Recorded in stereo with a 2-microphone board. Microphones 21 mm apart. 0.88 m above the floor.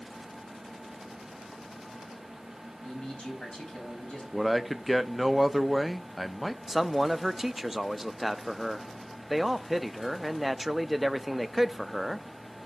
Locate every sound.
2.8 s a man speaking: 55° left (ahead or behind), 5 m
4.3 s a man speaking: centre (ahead or behind), 0.6 m
6.7 s a man speaking: 15° right (ahead or behind), 0.5 m